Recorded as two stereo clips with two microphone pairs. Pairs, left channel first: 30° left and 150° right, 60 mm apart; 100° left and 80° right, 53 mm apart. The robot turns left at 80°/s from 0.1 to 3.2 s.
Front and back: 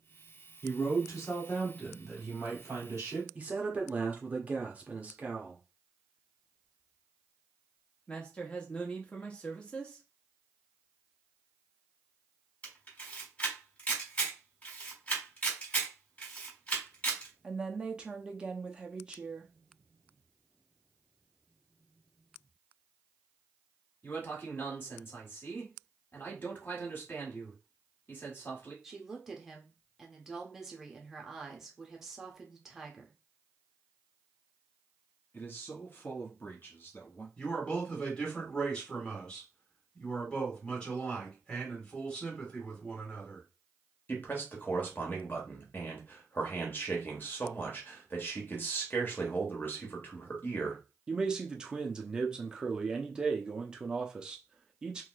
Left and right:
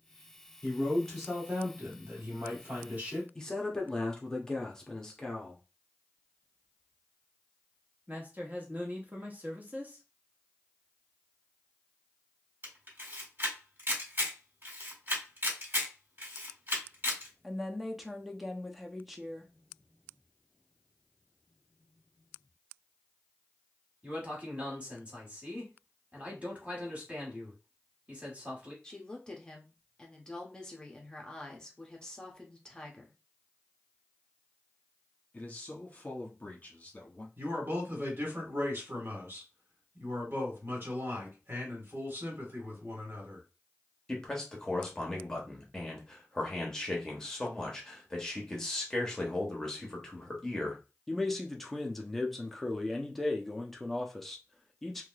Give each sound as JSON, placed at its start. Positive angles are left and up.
{"t": 0.6, "sound": "a man speaking", "azimuth_deg": 55, "distance_m": 1.9}
{"t": 3.4, "sound": "a man speaking", "azimuth_deg": 170, "distance_m": 0.9}
{"t": 8.1, "sound": "a man speaking", "azimuth_deg": -40, "distance_m": 1.0}
{"t": 12.6, "sound": "a camera shutter", "azimuth_deg": -35, "distance_m": 1.5}
{"t": 17.4, "sound": "a woman speaking", "azimuth_deg": -160, "distance_m": 0.5}
{"t": 24.0, "sound": "a man speaking", "azimuth_deg": -20, "distance_m": 1.4}
{"t": 28.8, "sound": "a woman speaking", "azimuth_deg": 145, "distance_m": 0.8}
{"t": 35.3, "sound": "a man speaking", "azimuth_deg": 60, "distance_m": 1.1}
{"t": 37.4, "sound": "a man speaking", "azimuth_deg": -45, "distance_m": 1.7}
{"t": 44.1, "sound": "a man speaking", "azimuth_deg": 30, "distance_m": 1.1}
{"t": 51.1, "sound": "a man speaking", "azimuth_deg": 180, "distance_m": 0.6}